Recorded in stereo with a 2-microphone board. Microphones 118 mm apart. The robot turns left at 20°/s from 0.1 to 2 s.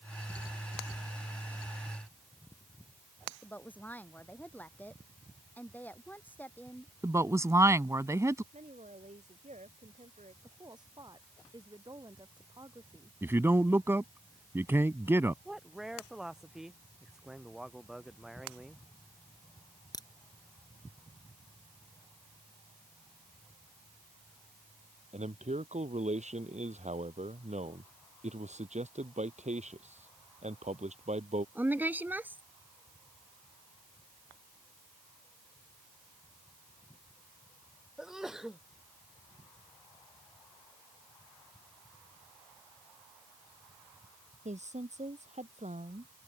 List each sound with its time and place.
3.4 s a woman speaking: 15° left (ahead or behind)
7.0 s a woman speaking: 25° right (ahead or behind)
8.5 s a woman speaking: 85° right
10.4 s a woman speaking: 35° right (ahead or behind)
13.2 s a man speaking: 20° right (ahead or behind)
15.4 s a man speaking: 5° right (ahead or behind)
19.9 s a crack: 35° left (ahead or behind)
25.1 s a man speaking: 75° right (ahead or behind)
31.6 s a woman speaking: 15° right (ahead or behind)
38.0 s a sneeze: 5° right (ahead or behind)
44.5 s a woman speaking: 80° right